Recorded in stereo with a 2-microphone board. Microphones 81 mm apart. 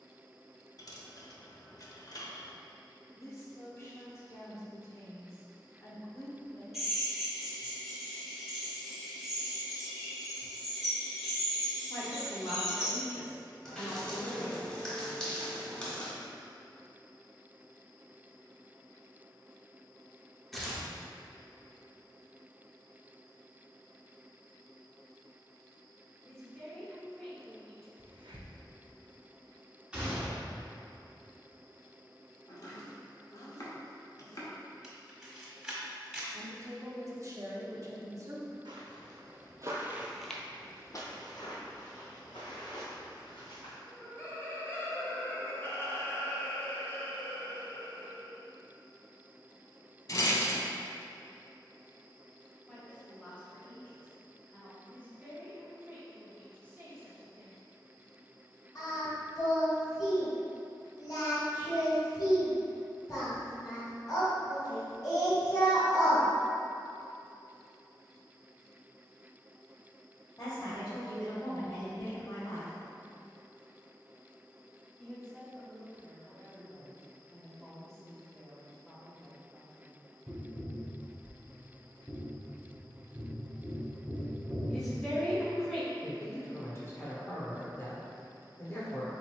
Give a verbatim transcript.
This flow shuts down to the tanks, and Gwynplaine Why, good, we lost your interest. I'm all ears. is very pregnant. On the table was a cherry which had been so Why, good, we lost your interest. I'm all It is very ungrateful of you to say such a thing. Opposite. Latrocine. Papa opposite. It's a O. Last night I told you that a woman had embittered my life. He had said a little prayer for everybody and had fallen asleep there on his proper bed without thinking. It is very ungrateful. If Theodora just had her arm rubbed up, and therefore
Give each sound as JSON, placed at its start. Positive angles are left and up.
{"t": 0.8, "sound": "a dropped coin", "side_deg": 50, "distance_m": 0.6}
{"t": 3.1, "sound": "a woman speaking", "side_deg": 35, "distance_m": 1.1}
{"t": 6.7, "sound": "a drill", "side_deg": 0, "distance_m": 1.2}
{"t": 11.9, "sound": "a woman speaking", "side_deg": 40, "distance_m": 1.1}
{"t": 13.7, "sound": "dripping", "side_deg": 10, "distance_m": 1.1}
{"t": 20.5, "sound": "tearing paper", "side_deg": 0, "distance_m": 0.7}
{"t": 26.2, "sound": "a woman speaking", "side_deg": 10, "distance_m": 1.6}
{"t": 28.0, "sound": "a crack", "side_deg": -80, "distance_m": 0.5}
{"t": 29.9, "sound": "a gunshot", "side_deg": -15, "distance_m": 1.3}
{"t": 32.5, "sound": "chopping", "side_deg": 50, "distance_m": 0.9}
{"t": 34.8, "sound": "a camera shutter", "side_deg": -5, "distance_m": 1.4}
{"t": 36.3, "sound": "a woman speaking", "side_deg": -40, "distance_m": 0.8}
{"t": 38.6, "sound": "footsteps", "side_deg": -65, "distance_m": 1.4}
{"t": 43.9, "sound": "laughter", "side_deg": 30, "distance_m": 1.1}
{"t": 50.1, "sound": "a rattle", "side_deg": 45, "distance_m": 0.6}
{"t": 52.7, "sound": "a woman speaking", "side_deg": 25, "distance_m": 1.2}
{"t": 54.9, "sound": "a woman speaking", "side_deg": -25, "distance_m": 1.2}
{"t": 58.8, "sound": "singing", "side_deg": 45, "distance_m": 1.8}
{"t": 70.4, "sound": "a woman speaking", "side_deg": 45, "distance_m": 1.9}
{"t": 75.0, "sound": "a woman speaking", "side_deg": 10, "distance_m": 0.9}
{"t": 80.3, "sound": "tapping", "side_deg": 5, "distance_m": 0.8}
{"t": 84.7, "sound": "a woman speaking", "side_deg": 5, "distance_m": 1.5}
{"t": 86.0, "sound": "a man speaking", "side_deg": 35, "distance_m": 1.1}